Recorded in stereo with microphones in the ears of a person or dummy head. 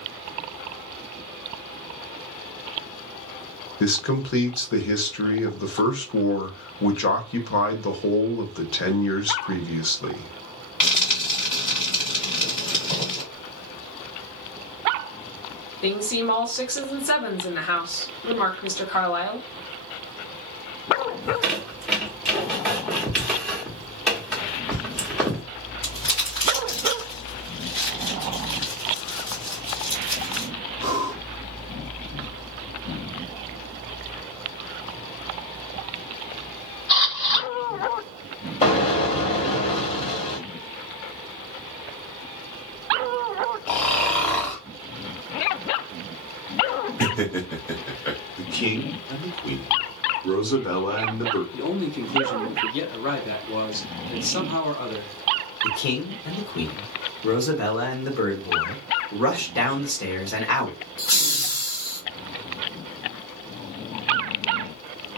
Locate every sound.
3.8 s a man speaking: 65° left (ahead or behind), 0.8 m
10.8 s frying: 40° left (ahead or behind), 2.5 m
15.8 s a woman speaking: 50° left (ahead or behind), 1.1 m
21.2 s a squeak: 10° left (ahead or behind), 1.1 m
25.8 s crumpling: 40° left (ahead or behind), 1.9 m
30.8 s breathing: 20° right (ahead or behind), 0.9 m
36.9 s a camera shutter: 50° left (ahead or behind), 1.9 m
38.6 s an explosion: 40° left (ahead or behind), 1.2 m
43.7 s snoring: 15° left (ahead or behind), 1.1 m
47.0 s laughter: 20° left (ahead or behind), 1.0 m
48.4 s a man speaking: 30° left (ahead or behind), 1.1 m
51.5 s a man speaking: 70° left (ahead or behind), 1.7 m
55.6 s a man speaking: 60° left (ahead or behind), 0.9 m
61.0 s laughter: 80° left, 1.5 m